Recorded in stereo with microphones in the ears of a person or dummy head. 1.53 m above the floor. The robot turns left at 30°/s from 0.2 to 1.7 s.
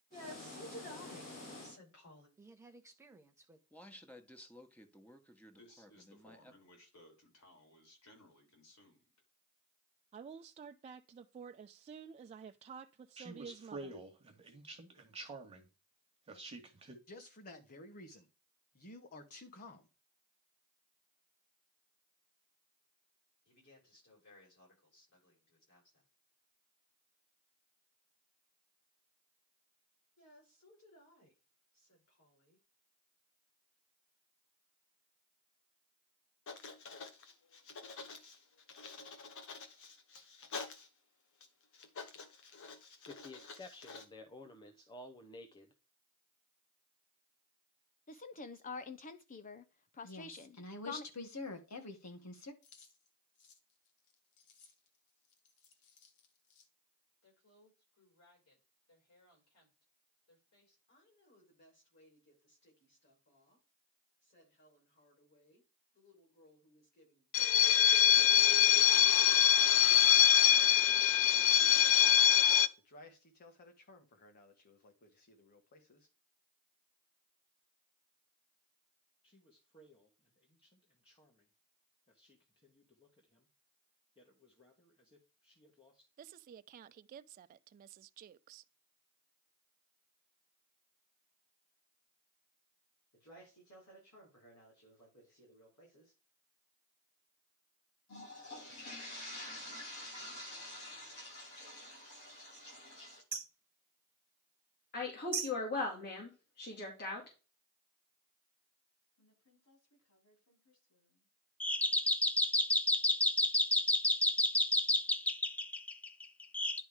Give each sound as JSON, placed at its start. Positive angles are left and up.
{"t": 0.1, "sound": "a woman speaking", "azimuth_deg": 155, "distance_m": 6.5}
{"t": 2.4, "sound": "a woman speaking", "side_deg": -15, "distance_m": 0.9}
{"t": 3.7, "sound": "a man speaking", "side_deg": 10, "distance_m": 1.2}
{"t": 5.5, "sound": "a man speaking", "side_deg": 85, "distance_m": 3.5}
{"t": 10.1, "sound": "a woman speaking", "side_deg": -35, "distance_m": 0.5}
{"t": 13.2, "sound": "a man speaking", "side_deg": -35, "distance_m": 1.5}
{"t": 17.1, "sound": "a man speaking", "side_deg": 45, "distance_m": 1.1}
{"t": 23.4, "sound": "a man speaking", "side_deg": 60, "distance_m": 5.5}
{"t": 30.2, "sound": "a woman speaking", "side_deg": 65, "distance_m": 6.0}
{"t": 36.5, "sound": "writing", "side_deg": 65, "distance_m": 0.8}
{"t": 43.1, "sound": "a man speaking", "side_deg": 20, "distance_m": 0.6}
{"t": 48.1, "sound": "a woman speaking", "side_deg": 35, "distance_m": 0.7}
{"t": 50.0, "sound": "a woman speaking", "side_deg": 80, "distance_m": 1.6}
{"t": 52.6, "sound": "keys jangling", "side_deg": 65, "distance_m": 0.9}
{"t": 57.2, "sound": "a woman speaking", "side_deg": 75, "distance_m": 5.0}
{"t": 60.9, "sound": "a woman speaking", "side_deg": 50, "distance_m": 3.5}
{"t": 67.3, "sound": "a bell", "side_deg": 70, "distance_m": 0.5}
{"t": 72.8, "sound": "a man speaking", "side_deg": 50, "distance_m": 1.5}
{"t": 79.2, "sound": "a man speaking", "side_deg": 25, "distance_m": 1.3}
{"t": 86.2, "sound": "a woman speaking", "side_deg": -45, "distance_m": 0.5}
{"t": 93.1, "sound": "a man speaking", "side_deg": 80, "distance_m": 5.5}
{"t": 98.1, "sound": "a toilet flushing", "side_deg": 75, "distance_m": 6.5}
{"t": 103.3, "sound": "hammering", "side_deg": -10, "distance_m": 1.0}
{"t": 104.9, "sound": "a woman speaking", "side_deg": 50, "distance_m": 2.5}
{"t": 109.2, "sound": "a woman speaking", "side_deg": 85, "distance_m": 4.0}
{"t": 111.6, "sound": "a doorbell", "side_deg": 10, "distance_m": 0.6}